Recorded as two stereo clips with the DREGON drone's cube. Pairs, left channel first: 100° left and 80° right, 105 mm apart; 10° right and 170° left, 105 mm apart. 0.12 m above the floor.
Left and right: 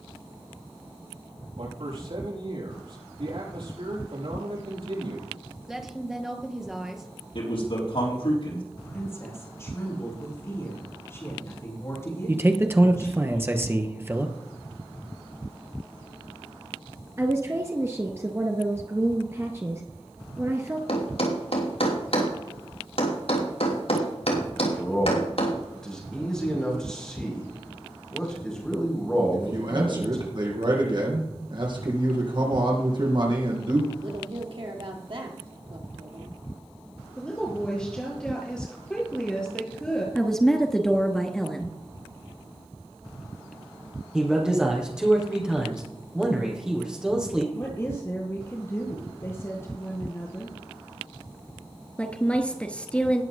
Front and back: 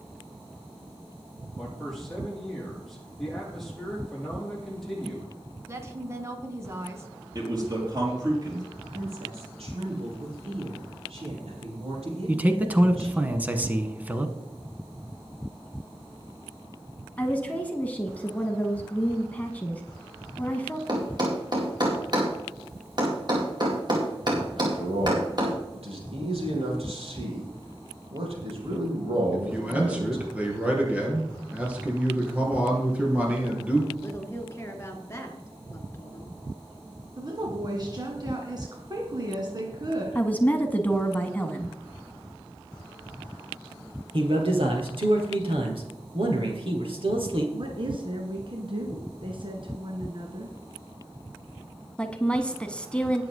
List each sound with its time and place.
1.6 s a man speaking: 95° right, 6.5 m
5.7 s a woman speaking: 160° right, 1.7 m
7.3 s a man speaking: 120° left, 4.5 m
8.7 s a woman speaking: 165° left, 5.5 m
12.3 s a man speaking: 125° right, 1.3 m
17.2 s a woman speaking: 70° right, 1.1 m
20.9 s a thud: 125° left, 3 m
24.6 s a man speaking: 175° right, 5 m
29.3 s a man speaking: 115° right, 3.5 m
34.0 s a woman speaking: 70° right, 2.5 m
37.2 s a woman speaking: straight behind, 1.8 m
40.1 s a woman speaking: 20° left, 1.1 m
44.1 s a man speaking: 160° right, 3 m
47.5 s a woman speaking: 160° left, 1.7 m
52.0 s a woman speaking: 50° left, 1.1 m